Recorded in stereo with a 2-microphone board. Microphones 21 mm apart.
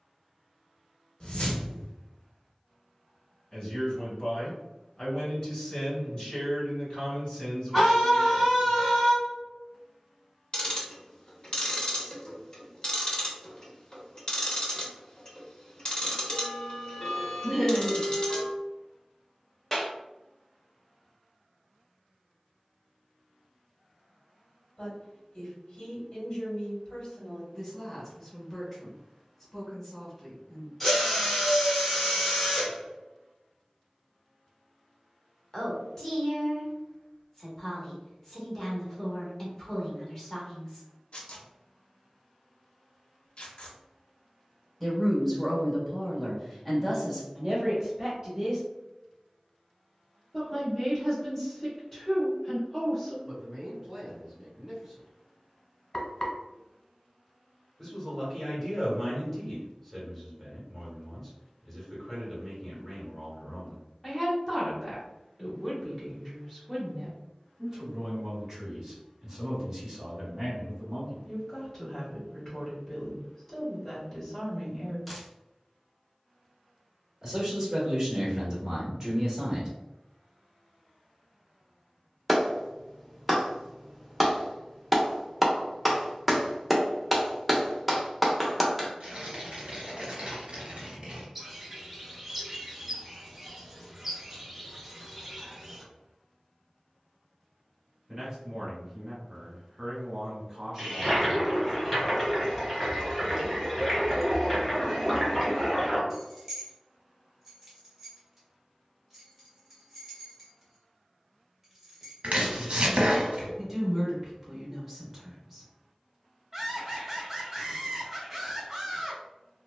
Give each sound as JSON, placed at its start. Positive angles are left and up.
{"t": 1.2, "sound": "a whoosh", "side_deg": 45, "distance_m": 0.7}
{"t": 3.5, "sound": "a man speaking", "side_deg": 40, "distance_m": 1.7}
{"t": 7.7, "sound": "a scream", "side_deg": -10, "distance_m": 1.6}
{"t": 10.5, "sound": "ticking", "side_deg": 40, "distance_m": 0.7}
{"t": 17.4, "sound": "laughter", "side_deg": -10, "distance_m": 1.8}
{"t": 19.7, "sound": "a clap", "side_deg": 15, "distance_m": 0.8}
{"t": 24.8, "sound": "a woman speaking", "side_deg": 35, "distance_m": 1.6}
{"t": 27.5, "sound": "a woman speaking", "side_deg": 10, "distance_m": 1.4}
{"t": 30.8, "sound": "a drill", "side_deg": 15, "distance_m": 1.0}
{"t": 35.5, "sound": "a woman speaking", "side_deg": 25, "distance_m": 1.1}
{"t": 41.1, "sound": "tearing paper", "side_deg": 55, "distance_m": 0.6}
{"t": 44.8, "sound": "a woman speaking", "side_deg": 10, "distance_m": 1.0}
{"t": 47.4, "sound": "a woman speaking", "side_deg": -10, "distance_m": 1.0}
{"t": 50.3, "sound": "a woman speaking", "side_deg": 15, "distance_m": 1.3}
{"t": 53.2, "sound": "a man speaking", "side_deg": -10, "distance_m": 1.5}
{"t": 55.9, "sound": "frying", "side_deg": 30, "distance_m": 0.9}
{"t": 57.8, "sound": "a man speaking", "side_deg": 5, "distance_m": 1.2}
{"t": 64.0, "sound": "a woman speaking", "side_deg": 5, "distance_m": 1.3}
{"t": 67.6, "sound": "a man speaking", "side_deg": -25, "distance_m": 1.3}
{"t": 71.2, "sound": "a woman speaking", "side_deg": 15, "distance_m": 1.6}
{"t": 75.1, "sound": "a dropped coin", "side_deg": 0, "distance_m": 0.6}
{"t": 77.2, "sound": "a man speaking", "side_deg": -25, "distance_m": 1.1}
{"t": 82.3, "sound": "a clap", "side_deg": 0, "distance_m": 0.6}
{"t": 89.0, "sound": "tearing paper", "side_deg": -45, "distance_m": 0.9}
{"t": 91.3, "sound": "a bird", "side_deg": -15, "distance_m": 0.5}
{"t": 98.1, "sound": "a man speaking", "side_deg": -20, "distance_m": 1.1}
{"t": 100.8, "sound": "a toilet flushing", "side_deg": 5, "distance_m": 1.5}
{"t": 106.1, "sound": "keys jangling", "side_deg": -10, "distance_m": 1.0}
{"t": 112.2, "sound": "chopping", "side_deg": -60, "distance_m": 0.7}
{"t": 113.6, "sound": "a woman speaking", "side_deg": 0, "distance_m": 0.9}
{"t": 116.5, "sound": "laughter", "side_deg": -15, "distance_m": 0.8}